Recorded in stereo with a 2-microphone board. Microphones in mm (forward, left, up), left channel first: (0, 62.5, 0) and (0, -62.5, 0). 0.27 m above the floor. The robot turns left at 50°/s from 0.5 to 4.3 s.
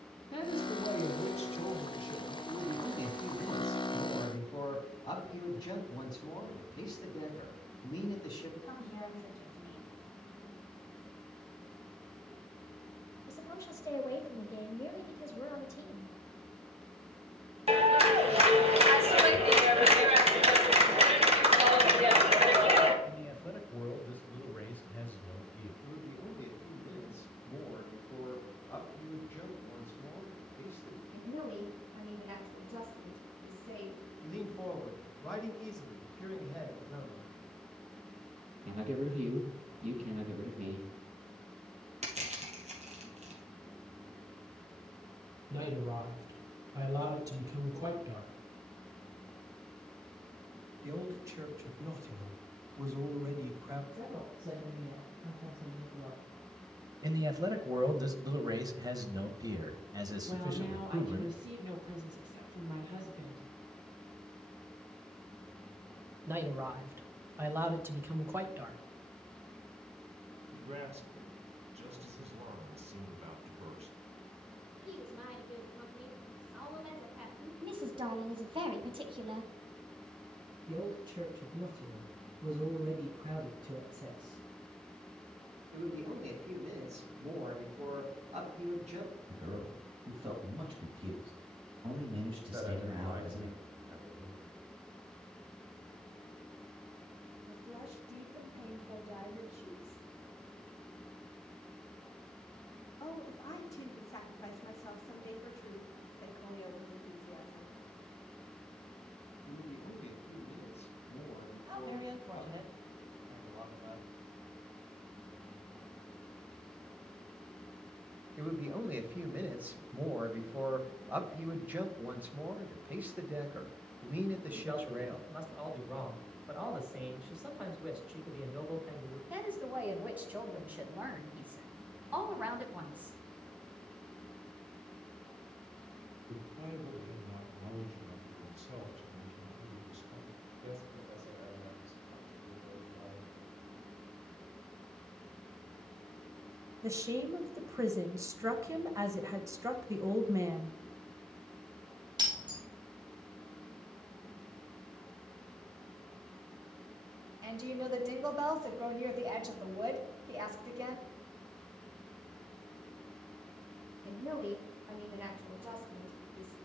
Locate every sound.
0.3 s a woman speaking: 125° left, 1.9 m; by 2.4 s 35° left, 1.9 m
2.5 s a man speaking: 130° right, 2.5 m; by 8.5 s 140° left, 2.5 m
8.6 s a woman speaking: 15° left (ahead or behind), 2.5 m
13.3 s a woman speaking: 25° left (ahead or behind), 1.0 m
17.7 s a clap: 55° right (ahead or behind), 1.5 m
23.0 s a man speaking: 15° left (ahead or behind), 1.2 m
25.8 s a man speaking: 20° left (ahead or behind), 1.7 m
31.1 s a woman speaking: 45° right (ahead or behind), 2.5 m
34.2 s a man speaking: 5° left (ahead or behind), 1.9 m
38.6 s a man speaking: 70° right (ahead or behind), 2.5 m
42.0 s crushing: 65° right (ahead or behind), 2.5 m
45.5 s a man speaking: 35° right (ahead or behind), 3 m
50.8 s a man speaking: 25° right (ahead or behind), 1.5 m
53.9 s a woman speaking: 40° right (ahead or behind), 4.5 m
57.0 s a man speaking: 30° right (ahead or behind), 1.1 m
60.3 s a woman speaking: 35° right (ahead or behind), 4 m
66.3 s a man speaking: 20° right (ahead or behind), 0.9 m
70.5 s a man speaking: 60° right (ahead or behind), 2 m
74.8 s a woman speaking: 5° right (ahead or behind), 3 m
77.6 s a woman speaking: 45° right (ahead or behind), 1.6 m
80.7 s a man speaking: 40° right (ahead or behind), 4 m
85.7 s a man speaking: 65° right (ahead or behind), 3 m
89.3 s a man speaking: 45° right (ahead or behind), 1.6 m
92.5 s a man speaking: 30° right (ahead or behind), 1.9 m
97.5 s a woman speaking: 55° right (ahead or behind), 4 m
103.0 s a woman speaking: 25° left (ahead or behind), 2 m
109.5 s a man speaking: 60° left (ahead or behind), 1.8 m
111.7 s a man speaking: 35° right (ahead or behind), 1.2 m
118.4 s a man speaking: 15° right (ahead or behind), 1.0 m
124.5 s a man speaking: 5° right (ahead or behind), 1.4 m
129.3 s a woman speaking: 15° right (ahead or behind), 1.7 m
136.3 s a man speaking: 60° right (ahead or behind), 2.5 m
140.6 s a man speaking: 60° right (ahead or behind), 4.5 m
146.8 s a woman speaking: 25° right (ahead or behind), 0.9 m
152.2 s breaking glass: 35° right (ahead or behind), 2.5 m
157.4 s a woman speaking: 30° right (ahead or behind), 1.8 m
164.0 s a woman speaking: 15° right (ahead or behind), 1.9 m